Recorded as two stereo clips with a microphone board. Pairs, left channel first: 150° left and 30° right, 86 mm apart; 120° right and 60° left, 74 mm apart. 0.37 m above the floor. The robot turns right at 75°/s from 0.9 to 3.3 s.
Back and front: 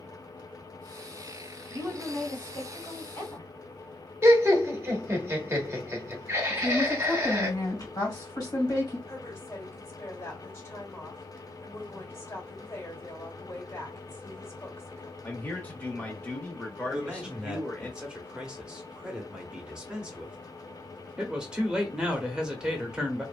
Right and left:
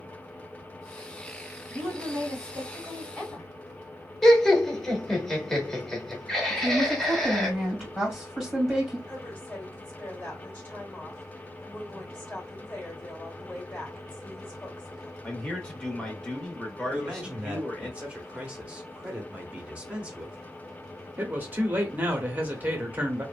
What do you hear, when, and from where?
1.7 s a woman speaking: 50° left, 1.8 m; by 3.5 s 170° left, 1.8 m
4.2 s laughter: 40° right, 0.9 m
6.5 s a woman speaking: 140° left, 1.7 m
9.1 s a woman speaking: 175° right, 1.8 m
15.2 s a man speaking: straight behind, 0.9 m
16.9 s a man speaking: 25° left, 0.8 m
21.2 s a man speaking: 35° left, 0.9 m